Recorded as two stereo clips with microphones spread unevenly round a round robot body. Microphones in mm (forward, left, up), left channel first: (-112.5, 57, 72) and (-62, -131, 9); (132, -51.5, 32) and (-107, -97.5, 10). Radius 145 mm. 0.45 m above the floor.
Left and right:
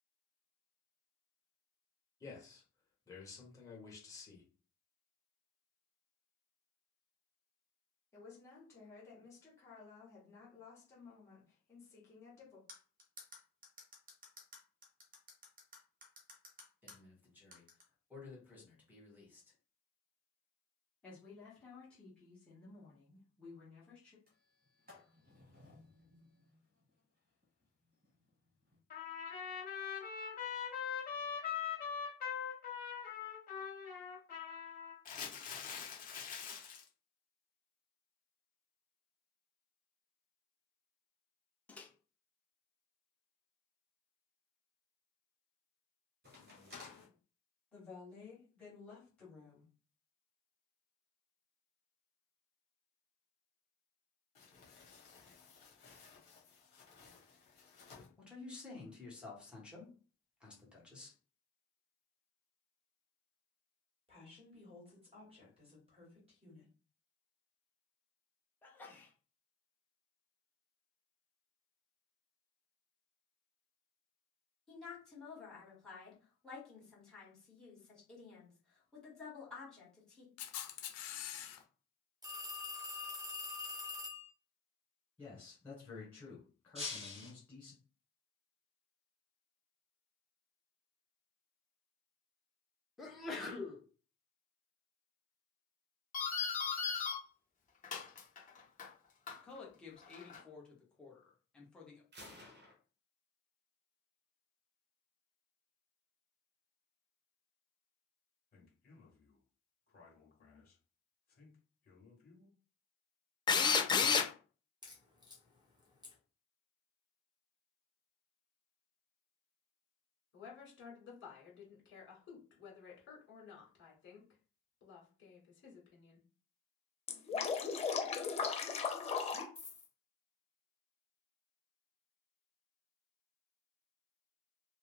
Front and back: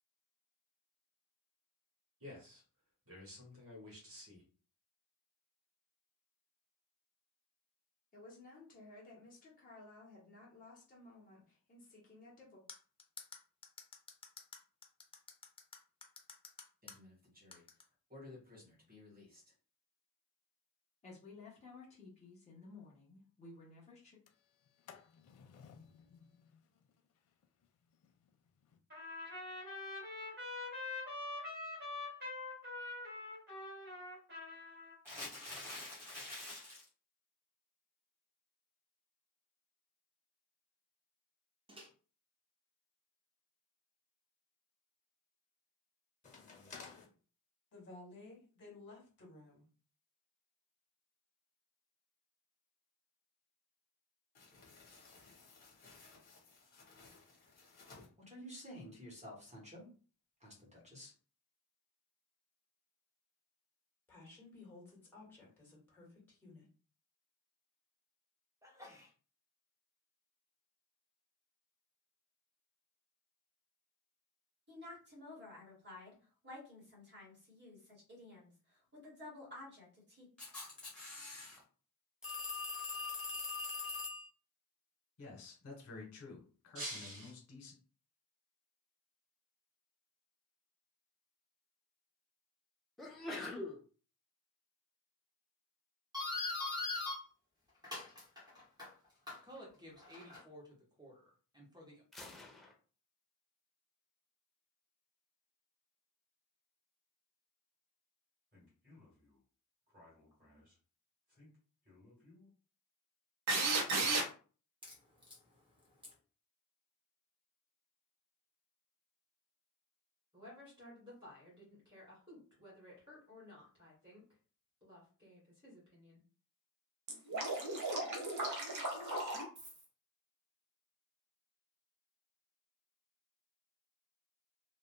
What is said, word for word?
Yes, there is something I wish to see. It was known to her that Mister Carlyle had not lost a moment in seeking a divorce. Gentlemen of the jury, order the prisoner to be released. As we left our teepees in the morning, we were never sure. The valet then left the room. What are you saying to yourself, Sancho? Asked the Duchess. Passion beholds its object as a perfect unit. He knocked him over, I replied, liking sometimes to use such idioms with the double object of tea. Yes, that's very true. Carson is the most decent. Tulloch gives eighty-four to the quarter, and for the... Think ill of you, cried old Grannis. Think ill of you? Whoever started the fire didn't care a hoot whether it hurt or not, I think. Bluff gave as his opinion.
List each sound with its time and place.
2.2 s a man speaking: 170° right, 1.6 m
8.1 s a woman speaking: 5° left, 1.3 m
12.7 s cutlery clinking: 60° right, 0.7 m
16.8 s a man speaking: 135° right, 1.7 m
21.0 s a woman speaking: 20° right, 1.0 m
24.3 s a sliding door: 15° right, 0.5 m
28.9 s a trumpet: 155° left, 1.7 m
35.0 s crumpling: 135° left, 1.2 m
41.7 s a microwave: 145° right, 0.6 m
46.2 s a crack: 50° right, 1.2 m
47.7 s a woman speaking: straight ahead, 1.7 m
54.4 s crumpling: 40° left, 1.1 m
58.2 s a man speaking: 135° right, 1.3 m
64.1 s a woman speaking: 75° right, 1.8 m
68.6 s a sneeze: 135° right, 0.9 m
74.7 s a woman speaking: 155° right, 2.0 m
80.4 s a camera shutter: 100° left, 0.5 m
82.2 s a phone ringing: 90° right, 0.9 m
85.2 s a man speaking: 15° left, 1.5 m
86.8 s breaking glass: 140° right, 1.3 m
93.0 s a sneeze: 95° right, 0.7 m
96.1 s a doorbell: 145° left, 1.3 m
99.4 s a woman speaking: 135° right, 0.9 m
102.1 s a gunshot: 80° right, 0.7 m
108.5 s a man speaking: 150° left, 1.9 m
113.5 s a drill: straight behind, 0.6 m
114.8 s a crack: 110° right, 1.2 m
120.3 s a woman speaking: 130° left, 1.8 m
127.1 s dripping: 165° left, 0.7 m
129.6 s a dropped coin: 175° right, 1.6 m